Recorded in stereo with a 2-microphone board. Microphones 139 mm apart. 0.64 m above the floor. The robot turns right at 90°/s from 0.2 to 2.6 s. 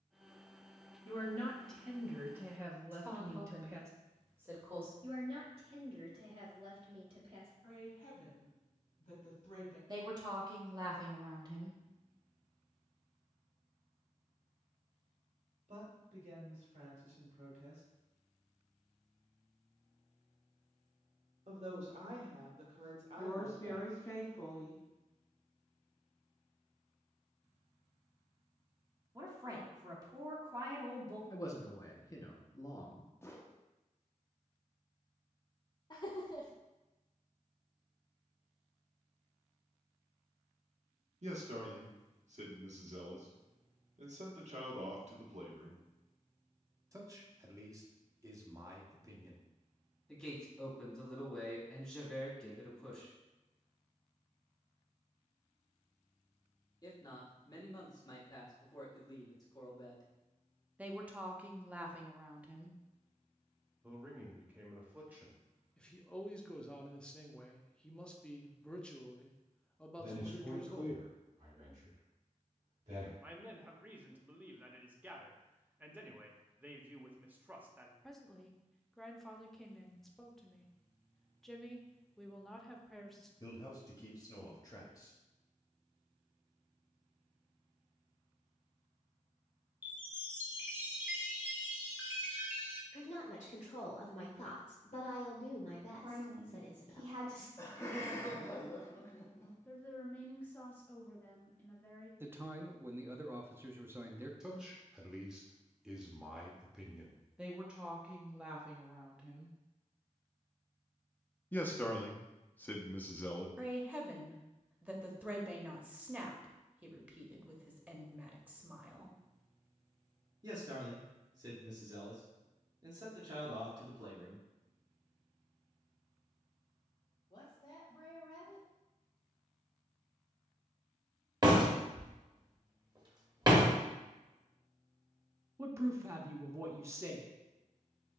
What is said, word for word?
You are not tender to have left me to pass. Said Coulson. You are not tender to have left me to pass. Pray heaven that the thread that... They were talking, laughing around him. But, began Miss Frances in protest, of those I have, the cards I Yours very best. faithfully. What a fright for a poor, quiet old bull. It wasn't away, you know, long. Yes, darling, said Missus Ellis, and sent the child off to the playroom. Such, at least, is my opinion. The gate opened a little way, and Javert gave it a push. If not, many months might pass before it could leave its coral bed. They were talking, laughing around him. The ringing became an affliction. If he always goes on in the same way, he must be, virtually, about two hundred years old. Then his point clear, I ventured. That my men have reason to believe that it is gathered, and anyway, they view with mistrust that... Presently, Grandfather came in and spoke to me. Jimmy, we will not have prayers this... Build house to keep snow off tracks. I've not much control of my thoughts, but I'll do my best, Finally, said Isabel. He had to... Serve the remaining sauce over them in a very... The time when the other officers resigned their... Such, at least, is my opinion. They were talking, laughing around him. Yes, darling, said Missus Ellis. Pray heaven that the thread may not snap, he repeated with his enigmatic smile. Yes, darling, said Missus Ellis, and sent the child off to the playroom. What's that, Brer Rabbit? What proof have you of what you say?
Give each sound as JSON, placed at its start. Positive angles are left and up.
{"t": 1.1, "sound": "a woman speaking", "side_deg": 20, "distance_m": 1.0}
{"t": 2.9, "sound": "a woman speaking", "side_deg": -15, "distance_m": 1.4}
{"t": 5.0, "sound": "a woman speaking", "side_deg": -45, "distance_m": 1.6}
{"t": 7.6, "sound": "a woman speaking", "side_deg": 65, "distance_m": 2.0}
{"t": 9.9, "sound": "a woman speaking", "side_deg": -30, "distance_m": 1.0}
{"t": 15.7, "sound": "a man speaking", "side_deg": -65, "distance_m": 2.0}
{"t": 21.5, "sound": "a woman speaking", "side_deg": -55, "distance_m": 1.3}
{"t": 23.2, "sound": "a woman speaking", "side_deg": 20, "distance_m": 1.2}
{"t": 29.1, "sound": "a woman speaking", "side_deg": -30, "distance_m": 1.1}
{"t": 31.3, "sound": "a man speaking", "side_deg": 25, "distance_m": 0.6}
{"t": 33.2, "sound": "a whoosh", "side_deg": 20, "distance_m": 0.5}
{"t": 35.9, "sound": "laughter", "side_deg": 35, "distance_m": 0.6}
{"t": 41.2, "sound": "a man speaking", "side_deg": -60, "distance_m": 1.1}
{"t": 46.9, "sound": "a man speaking", "side_deg": -25, "distance_m": 0.8}
{"t": 50.1, "sound": "a man speaking", "side_deg": 0, "distance_m": 1.1}
{"t": 56.8, "sound": "a man speaking", "side_deg": 30, "distance_m": 1.3}
{"t": 60.8, "sound": "a woman speaking", "side_deg": -10, "distance_m": 0.5}
{"t": 63.8, "sound": "a man speaking", "side_deg": -10, "distance_m": 0.9}
{"t": 65.8, "sound": "a man speaking", "side_deg": 5, "distance_m": 0.5}
{"t": 70.0, "sound": "a man speaking", "side_deg": -60, "distance_m": 2.0}
{"t": 73.2, "sound": "a man speaking", "side_deg": -15, "distance_m": 0.7}
{"t": 78.0, "sound": "a woman speaking", "side_deg": 0, "distance_m": 0.6}
{"t": 83.4, "sound": "a man speaking", "side_deg": 25, "distance_m": 0.9}
{"t": 89.8, "sound": "a chime", "side_deg": -15, "distance_m": 0.9}
{"t": 92.9, "sound": "a woman speaking", "side_deg": 70, "distance_m": 1.8}
{"t": 96.0, "sound": "a woman speaking", "side_deg": -65, "distance_m": 2.0}
{"t": 97.6, "sound": "laughter", "side_deg": 20, "distance_m": 0.6}
{"t": 99.7, "sound": "a woman speaking", "side_deg": 15, "distance_m": 1.1}
{"t": 102.2, "sound": "a man speaking", "side_deg": -15, "distance_m": 0.5}
{"t": 104.4, "sound": "a man speaking", "side_deg": -5, "distance_m": 0.7}
{"t": 107.4, "sound": "a woman speaking", "side_deg": -5, "distance_m": 0.6}
{"t": 111.5, "sound": "a man speaking", "side_deg": 15, "distance_m": 0.6}
{"t": 113.6, "sound": "a woman speaking", "side_deg": -10, "distance_m": 0.7}
{"t": 120.4, "sound": "a man speaking", "side_deg": -35, "distance_m": 1.8}
{"t": 127.3, "sound": "a woman speaking", "side_deg": 30, "distance_m": 1.3}
{"t": 131.4, "sound": "a door slam", "side_deg": -35, "distance_m": 0.9}
{"t": 135.6, "sound": "a woman speaking", "side_deg": -20, "distance_m": 0.7}